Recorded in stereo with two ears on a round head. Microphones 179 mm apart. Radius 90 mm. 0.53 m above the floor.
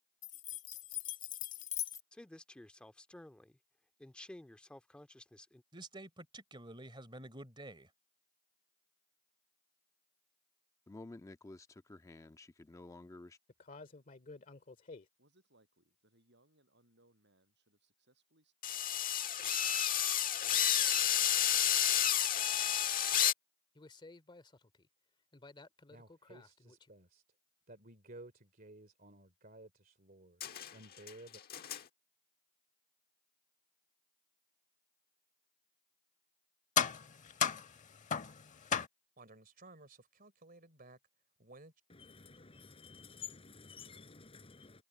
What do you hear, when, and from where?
0.2 s keys jangling: 40° left (ahead or behind); by 2.0 s 10° left (ahead or behind)
2.1 s a man speaking: 5° left (ahead or behind)
5.7 s a man speaking: 25° right (ahead or behind)
10.9 s a man speaking: 15° left (ahead or behind)
13.5 s a man speaking: 40° left (ahead or behind)
15.2 s a man speaking: 60° right (ahead or behind)
18.6 s a drill: 45° left (ahead or behind)
23.8 s a man speaking: 25° left (ahead or behind)
25.9 s a man speaking: 45° right (ahead or behind)
30.4 s a cupboard door: 50° left (ahead or behind)
36.8 s tapping: 40° left (ahead or behind)
39.2 s a man speaking: 45° right (ahead or behind)
41.9 s a squeak: 30° left (ahead or behind)